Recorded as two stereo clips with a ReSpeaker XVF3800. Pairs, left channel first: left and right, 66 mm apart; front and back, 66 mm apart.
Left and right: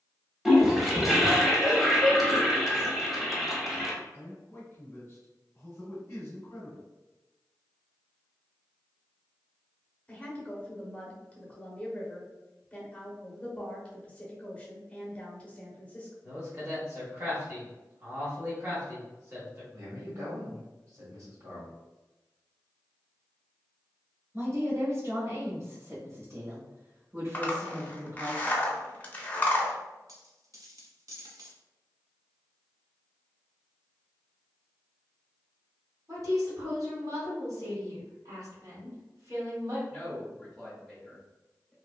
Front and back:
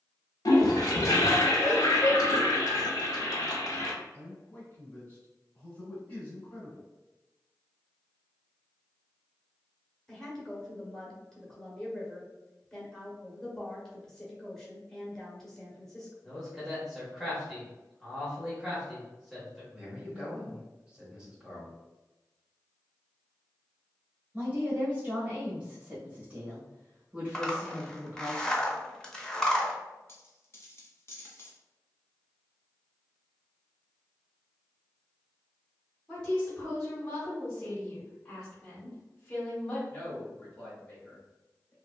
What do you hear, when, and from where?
0.5 s a toilet flushing: straight ahead, 0.7 m
4.1 s a man speaking: 45° left, 1.0 m
10.1 s a woman speaking: 65° left, 0.9 m
16.2 s a man speaking: 90° right, 1.0 m
19.7 s a man speaking: 115° right, 1.6 m
24.3 s a woman speaking: 120° right, 1.3 m
27.3 s a zipper: 65° left, 0.5 m
30.1 s a dropped coin: 50° right, 0.7 m
36.1 s a woman speaking: 75° right, 1.8 m
39.9 s a man speaking: 15° right, 1.5 m